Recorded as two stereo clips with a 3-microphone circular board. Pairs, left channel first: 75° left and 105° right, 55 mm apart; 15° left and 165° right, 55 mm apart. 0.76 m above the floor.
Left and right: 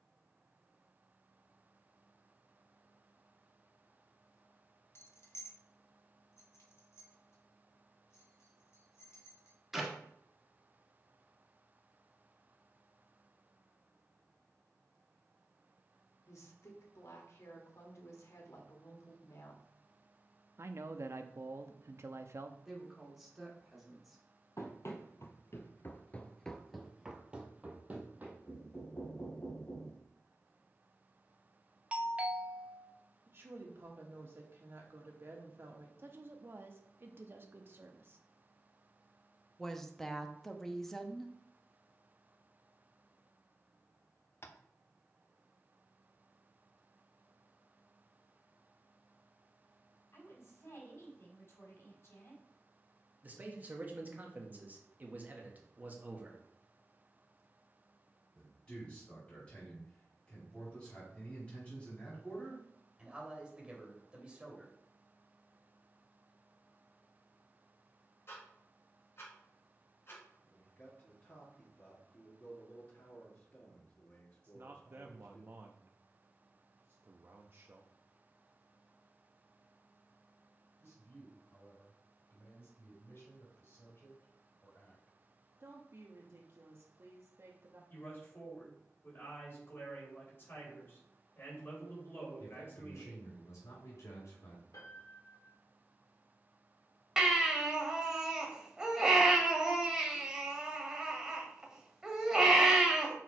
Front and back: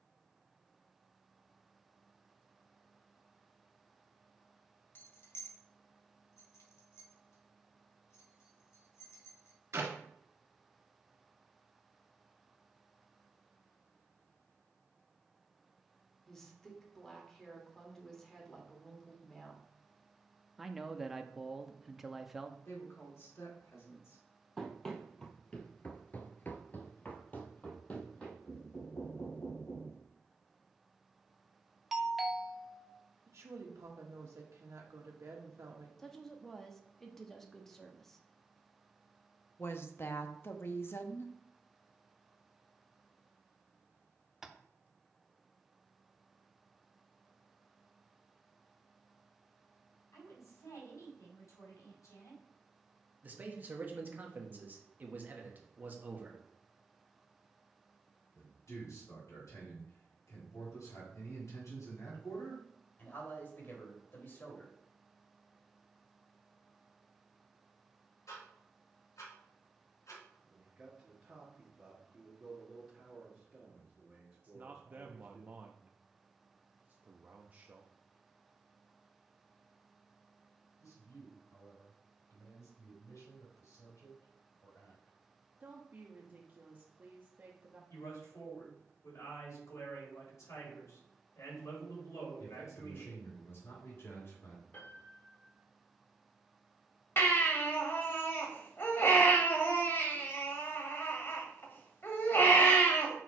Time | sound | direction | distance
5.0 | keys jangling | 50° left | 0.7 m
9.7 | a clap | 170° left | 1.5 m
16.3 | a woman speaking | 100° left | 2 m
20.6 | a man speaking | 80° right | 0.7 m
22.6 | a woman speaking | 15° right | 2.5 m
24.6 | running footsteps | 100° left | 1.6 m
28.5 | knocking | 30° left | 2.5 m
31.9 | a doorbell | 90° right | 1.0 m
33.3 | a woman speaking | 145° right | 1.5 m
36.0 | a woman speaking | 65° right | 1.0 m
39.6 | a woman speaking | 5° right | 0.7 m
44.4 | tapping | 115° left | 0.7 m
50.1 | a woman speaking | 30° left | 4.5 m
53.2 | a man speaking | 140° right | 1.3 m
58.4 | a man speaking | 5° left | 3.5 m
63.0 | a man speaking | 30° right | 3.5 m
68.3 | ticking | 30° left | 3 m
70.5 | a man speaking | 115° left | 1.7 m
74.4 | a man speaking | 120° right | 0.6 m
80.8 | a man speaking | 30° left | 4.5 m
85.6 | a woman speaking | 120° right | 1.1 m
87.9 | a man speaking | 25° left | 4 m
92.4 | a man speaking | 45° left | 3 m
94.7 | a piano | 70° left | 1.8 m
97.2 | a baby crying | 25° right | 1.4 m